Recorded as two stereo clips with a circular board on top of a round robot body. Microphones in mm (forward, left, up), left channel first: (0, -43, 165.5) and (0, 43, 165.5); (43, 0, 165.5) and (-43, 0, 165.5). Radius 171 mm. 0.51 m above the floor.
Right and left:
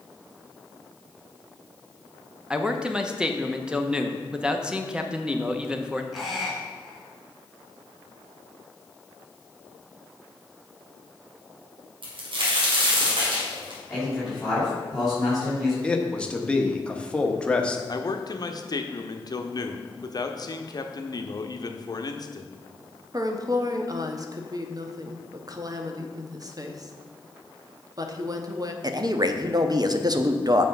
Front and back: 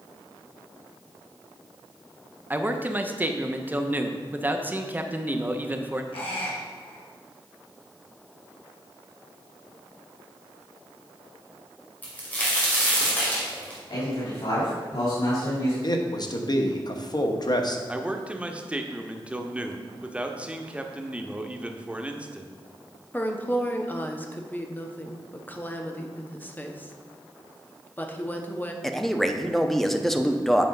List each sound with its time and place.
2.5 s a man speaking: 155° left, 0.9 m
6.1 s a squeak: straight ahead, 1.8 m
12.0 s a crack: 75° left, 2.5 m
13.9 s a man speaking: straight ahead, 3 m
15.8 s a man speaking: 15° right, 1.2 m
17.9 s a man speaking: 105° right, 1.0 m
23.1 s a woman speaking: 65° left, 1.1 m
28.8 s a man speaking: 85° left, 0.8 m